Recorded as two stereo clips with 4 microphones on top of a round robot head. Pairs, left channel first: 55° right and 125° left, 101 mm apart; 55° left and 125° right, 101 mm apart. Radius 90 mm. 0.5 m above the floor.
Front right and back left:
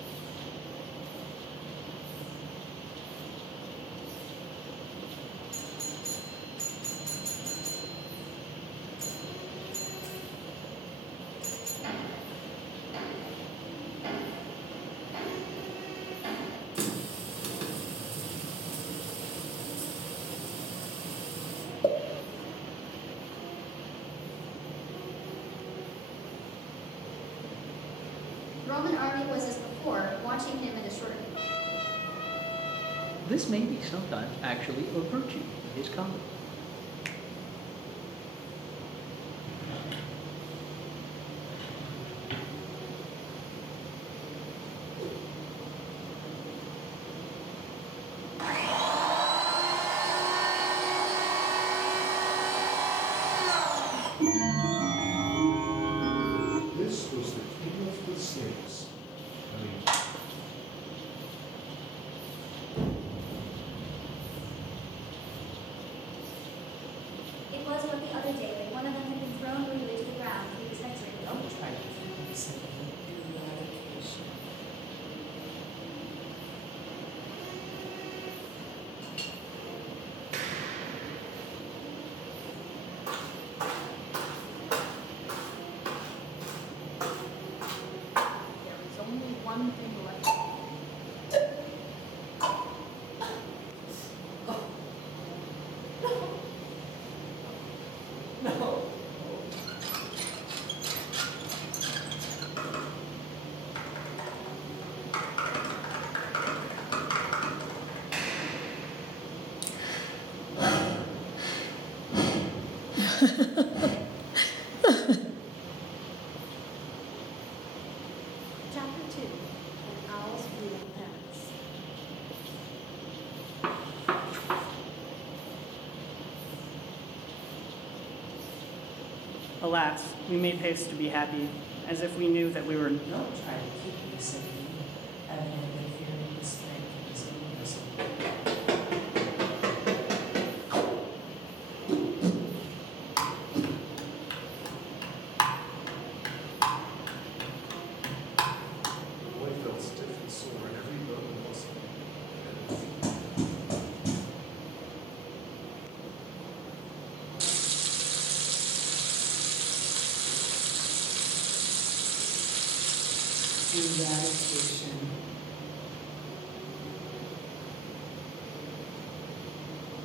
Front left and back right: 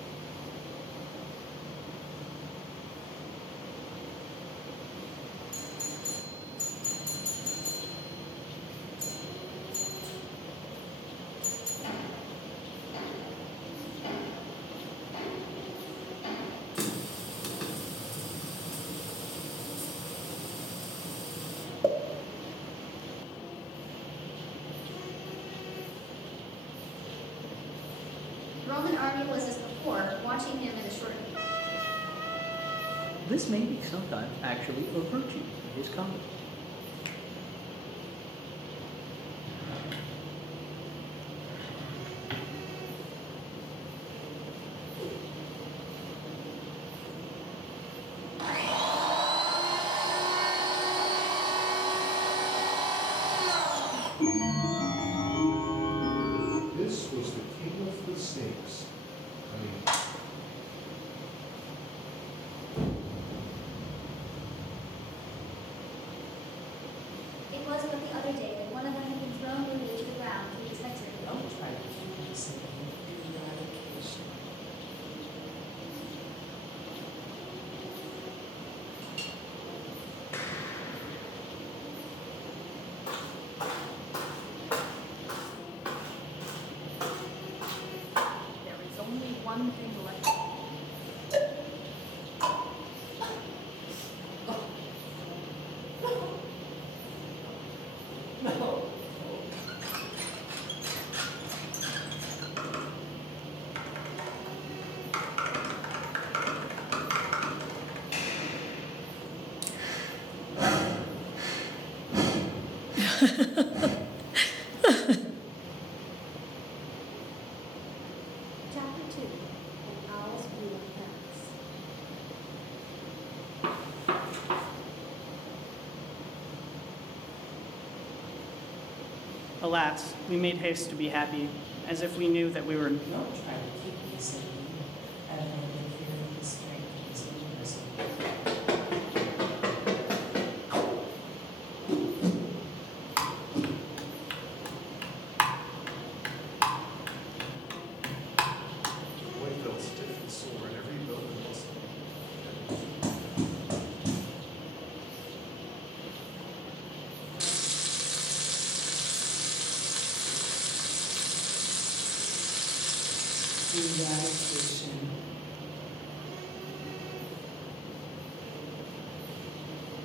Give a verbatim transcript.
Roman army was as before, watching him in a sort of... This may be sometimes actually a virtue in his conduct. This was the king of the saints. It was but the other day that one of them had been thrown rudely to the ground through his victory. Don't try to do me something in eradication. One thing left. Oh. No. No. Alas, we made haste to be happy, as if we knew that we were... Don't try to keep me safe. I have no good feeling the strength of this universe. The boy felt stiff and sore in every bone and muscle. Eradication.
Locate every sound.
5.5 s a doorbell: 140° right, 2.5 m
11.8 s ticking: 90° left, 1.3 m
16.8 s a running tap: 145° left, 1.6 m
21.8 s a pop: 75° right, 1.0 m
28.6 s a woman speaking: 105° right, 2.5 m
31.3 s a trumpet: 65° right, 0.6 m
33.2 s a man speaking: 165° right, 0.7 m
37.0 s a finger snap: 35° left, 1.0 m
39.4 s a drawer: 65° right, 2 m
45.0 s a whoosh: 120° left, 1.5 m
48.4 s a blender: 170° right, 0.7 m
54.2 s a chime: 95° left, 0.8 m
56.7 s a man speaking: 70° right, 3.5 m
59.9 s a clap: 120° left, 2.5 m
62.7 s an explosion: 145° left, 1.8 m
67.5 s a woman speaking: 175° right, 2.5 m
71.2 s a woman speaking: 105° left, 3 m
73.1 s a woman speaking: 85° right, 1.8 m
79.0 s a clink: 135° right, 2.5 m
80.3 s an explosion: 125° left, 0.5 m
83.1 s footsteps: 100° left, 2.0 m; by 88.3 s 165° right, 2.5 m
88.6 s a woman speaking: 65° right, 1.0 m
90.2 s ticking: 95° right, 3 m
93.2 s crying: 175° right, 3 m
99.5 s a squeak: 165° left, 0.5 m
102.6 s typing on a keyboard: 105° right, 1.3 m
108.1 s an explosion: 45° left, 1.0 m
109.6 s breathing: 85° right, 0.9 m
113.0 s a giggle: 30° right, 0.5 m
118.7 s a woman speaking: 140° right, 1.5 m
123.6 s a gunshot: 155° right, 0.8 m
129.6 s a man speaking: 40° right, 0.7 m
133.1 s a woman speaking: 125° right, 3 m
138.0 s running footsteps: 130° left, 3 m; by 140.6 s 135° left, 1.3 m
140.7 s tape being pulled: 165° left, 2 m
143.2 s typing on a keyboard: 60° right, 1.3 m
149.2 s a man speaking: 145° left, 2 m
152.7 s knocking: 80° right, 3.5 m
157.4 s frying: 155° left, 0.9 m
163.7 s a woman speaking: 170° right, 1.9 m